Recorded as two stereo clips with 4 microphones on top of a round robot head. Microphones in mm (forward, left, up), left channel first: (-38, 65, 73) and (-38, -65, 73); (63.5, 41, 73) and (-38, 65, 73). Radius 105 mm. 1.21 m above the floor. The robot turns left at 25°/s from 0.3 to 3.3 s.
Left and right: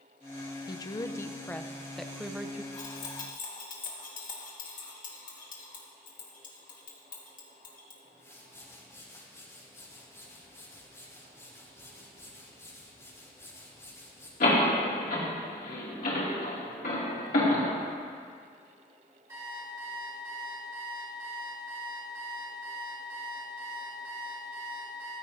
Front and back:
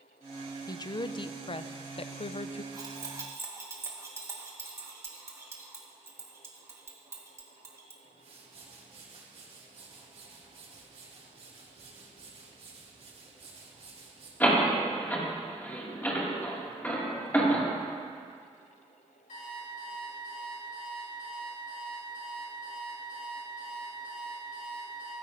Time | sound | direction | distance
0.7 | a woman speaking | 35° left | 0.6 m
2.7 | cutlery clinking | 120° left | 2.5 m
8.0 | a whoosh | 160° left | 3 m
14.4 | a door slam | 60° left | 2.5 m
19.3 | an alarm clock | 20° right | 4 m